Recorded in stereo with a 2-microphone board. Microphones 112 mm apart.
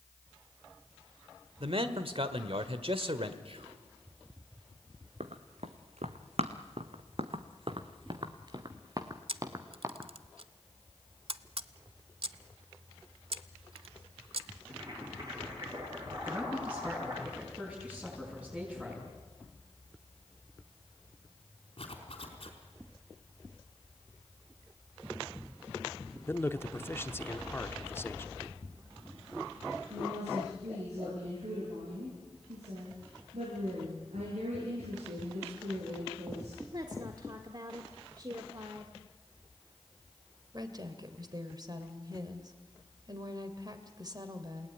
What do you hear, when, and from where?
1.6 s a man speaking: 55° right (ahead or behind), 1.6 m
3.5 s whispering: 60° right (ahead or behind), 2.5 m
5.2 s running footsteps: 75° right (ahead or behind), 1.7 m; by 10.1 s 25° right (ahead or behind), 2.5 m
9.3 s a camera shutter: 55° right (ahead or behind), 0.7 m
14.7 s boiling: 35° right (ahead or behind), 7.5 m
16.2 s a man speaking: 10° right (ahead or behind), 5.5 m
21.8 s a zipper: 55° left (ahead or behind), 4 m
26.3 s a man speaking: 20° left (ahead or behind), 0.9 m
29.9 s a woman speaking: 85° right, 7.5 m
36.7 s a woman speaking: 40° right (ahead or behind), 1.5 m
40.5 s a woman speaking: 40° right (ahead or behind), 2.5 m